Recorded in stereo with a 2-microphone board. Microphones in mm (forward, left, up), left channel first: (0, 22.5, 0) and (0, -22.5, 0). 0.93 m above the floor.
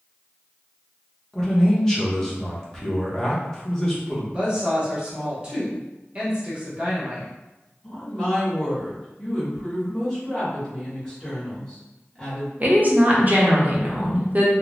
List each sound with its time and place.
1.3 s a man speaking: 10° left (ahead or behind), 0.8 m
4.3 s a woman speaking: 25° right (ahead or behind), 0.9 m
7.8 s a woman speaking: 5° right (ahead or behind), 1.9 m
12.6 s a woman speaking: 40° right (ahead or behind), 0.6 m